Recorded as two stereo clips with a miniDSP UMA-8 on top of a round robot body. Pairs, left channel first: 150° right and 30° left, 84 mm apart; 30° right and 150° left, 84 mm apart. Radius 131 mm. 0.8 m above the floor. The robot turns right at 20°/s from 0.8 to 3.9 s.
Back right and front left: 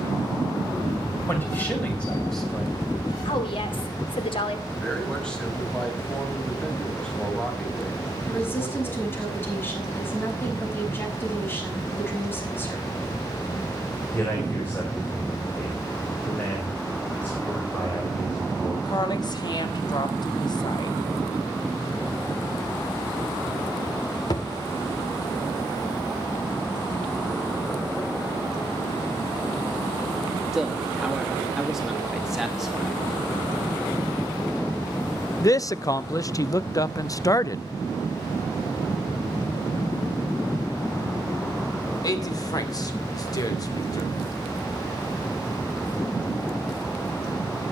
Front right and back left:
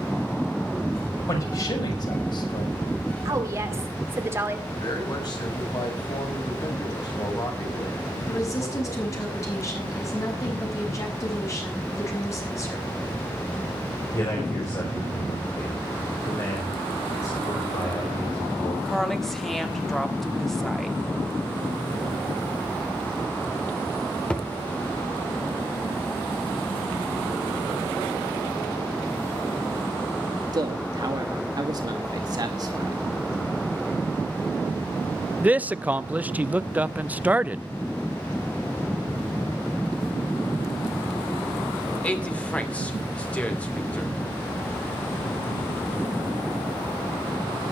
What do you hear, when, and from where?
1.3 s a man speaking: 85° right, 5.5 m; by 3.1 s 50° right, 5.5 m
3.2 s a woman speaking: 160° right, 2.5 m; by 4.6 s 150° right, 2.5 m
4.7 s a man speaking: 70° right, 5 m
8.3 s a woman speaking: 85° right, 6 m
14.1 s a man speaking: 80° right, 4.5 m
18.9 s a woman speaking: 115° right, 2 m
24.3 s a thud: 110° right, 0.6 m
30.5 s a man speaking: 115° left, 1.3 m
35.4 s a man speaking: 145° right, 0.6 m
42.0 s a man speaking: 105° right, 2.5 m